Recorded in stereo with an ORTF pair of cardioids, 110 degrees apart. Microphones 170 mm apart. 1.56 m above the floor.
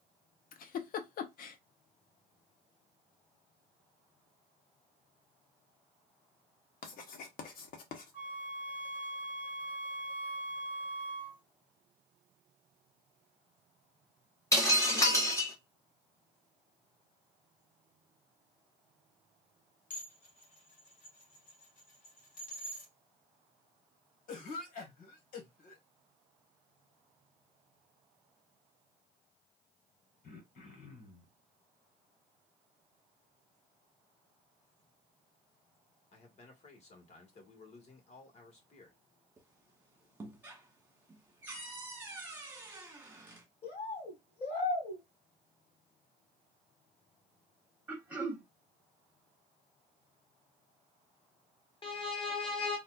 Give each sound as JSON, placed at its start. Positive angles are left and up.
{"t": 0.5, "sound": "a giggle", "azimuth_deg": 65, "distance_m": 0.7}
{"t": 6.8, "sound": "writing", "azimuth_deg": 60, "distance_m": 1.0}
{"t": 8.1, "sound": "a flute", "azimuth_deg": -10, "distance_m": 1.4}
{"t": 14.5, "sound": "breaking glass", "azimuth_deg": 20, "distance_m": 2.0}
{"t": 19.9, "sound": "dishes clattering", "azimuth_deg": 55, "distance_m": 1.9}
{"t": 24.3, "sound": "a cough", "azimuth_deg": 55, "distance_m": 1.6}
{"t": 30.2, "sound": "throat clearing", "azimuth_deg": 55, "distance_m": 2.0}
{"t": 36.1, "sound": "a man speaking", "azimuth_deg": 45, "distance_m": 1.7}
{"t": 39.4, "sound": "a squeak", "azimuth_deg": -10, "distance_m": 1.7}
{"t": 43.6, "sound": "a bird", "azimuth_deg": 35, "distance_m": 2.0}
{"t": 47.9, "sound": "throat clearing", "azimuth_deg": -10, "distance_m": 1.5}
{"t": 51.8, "sound": "a violin", "azimuth_deg": 35, "distance_m": 1.1}